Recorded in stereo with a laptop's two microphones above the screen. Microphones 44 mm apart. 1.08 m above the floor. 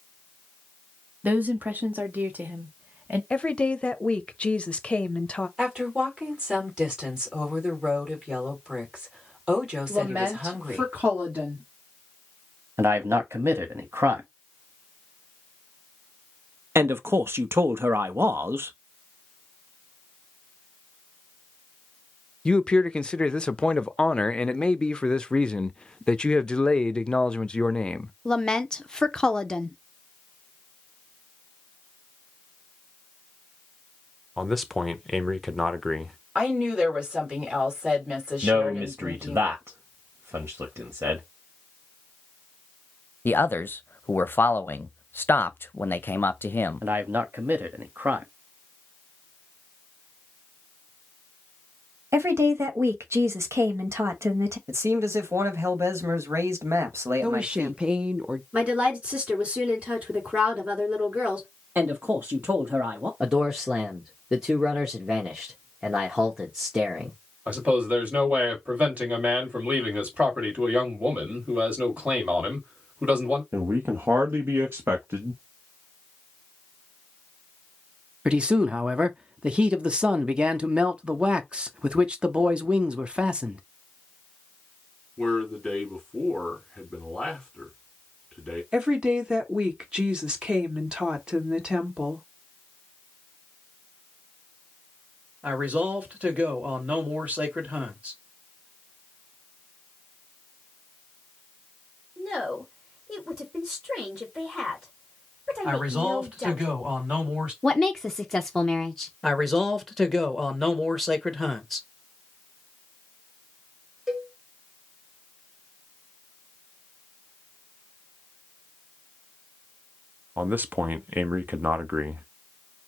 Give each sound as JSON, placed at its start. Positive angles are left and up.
{"t": 1.2, "sound": "a woman speaking", "side_deg": -35, "distance_m": 0.9}
{"t": 3.3, "sound": "a woman speaking", "side_deg": 25, "distance_m": 0.8}
{"t": 5.6, "sound": "a woman speaking", "side_deg": -10, "distance_m": 2.0}
{"t": 9.9, "sound": "a woman speaking", "side_deg": -25, "distance_m": 1.3}
{"t": 12.8, "sound": "a man speaking", "side_deg": -65, "distance_m": 1.2}
{"t": 16.8, "sound": "a man speaking", "side_deg": -60, "distance_m": 0.6}
{"t": 22.4, "sound": "a man speaking", "side_deg": 20, "distance_m": 0.5}
{"t": 28.2, "sound": "a woman speaking", "side_deg": 15, "distance_m": 0.5}
{"t": 34.4, "sound": "a man speaking", "side_deg": 5, "distance_m": 0.9}
{"t": 36.4, "sound": "a woman speaking", "side_deg": -15, "distance_m": 1.9}
{"t": 38.4, "sound": "a man speaking", "side_deg": -60, "distance_m": 1.1}
{"t": 43.2, "sound": "a man speaking", "side_deg": 50, "distance_m": 0.6}
{"t": 46.8, "sound": "a man speaking", "side_deg": -45, "distance_m": 0.9}
{"t": 52.1, "sound": "a woman speaking", "side_deg": -80, "distance_m": 1.0}
{"t": 54.7, "sound": "a man speaking", "side_deg": -75, "distance_m": 1.1}
{"t": 57.2, "sound": "a woman speaking", "side_deg": -20, "distance_m": 0.5}
{"t": 58.5, "sound": "a woman speaking", "side_deg": -25, "distance_m": 2.5}
{"t": 61.8, "sound": "a man speaking", "side_deg": -45, "distance_m": 0.9}
{"t": 63.2, "sound": "a man speaking", "side_deg": -15, "distance_m": 1.1}
{"t": 67.5, "sound": "a man speaking", "side_deg": -30, "distance_m": 1.6}
{"t": 73.5, "sound": "a man speaking", "side_deg": -50, "distance_m": 0.6}
{"t": 78.2, "sound": "a man speaking", "side_deg": -20, "distance_m": 0.8}
{"t": 85.2, "sound": "a man speaking", "side_deg": 10, "distance_m": 2.0}
{"t": 88.7, "sound": "a woman speaking", "side_deg": -20, "distance_m": 1.5}
{"t": 95.4, "sound": "a man speaking", "side_deg": -30, "distance_m": 1.7}
{"t": 102.2, "sound": "a woman speaking", "side_deg": -5, "distance_m": 1.5}
{"t": 105.6, "sound": "a man speaking", "side_deg": -15, "distance_m": 2.5}
{"t": 107.6, "sound": "a woman speaking", "side_deg": 10, "distance_m": 0.5}
{"t": 109.2, "sound": "a man speaking", "side_deg": 0, "distance_m": 1.2}
{"t": 114.1, "sound": "a cowbell", "side_deg": -10, "distance_m": 0.7}
{"t": 120.4, "sound": "a man speaking", "side_deg": -40, "distance_m": 0.7}